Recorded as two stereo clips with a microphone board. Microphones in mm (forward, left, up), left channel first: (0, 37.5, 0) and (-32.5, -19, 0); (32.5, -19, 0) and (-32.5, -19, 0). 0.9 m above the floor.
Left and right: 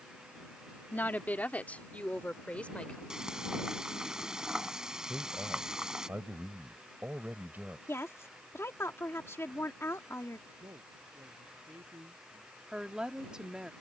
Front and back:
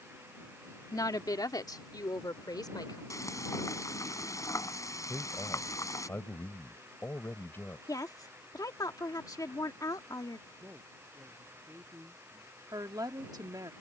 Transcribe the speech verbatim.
Not a bit of it. You overpraise my company. Hey, on, I believe. Already done. Yes, but I thought perhaps you had worn out all your clothes. Her letter to Mary.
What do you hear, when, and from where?
0.9 s a woman speaking: straight ahead; by 3.0 s 10° right
3.1 s frying: 40° right
5.1 s a man speaking: 55° right
7.9 s a woman speaking: 15° left
10.6 s a man speaking: 130° right
12.7 s a woman speaking: 165° left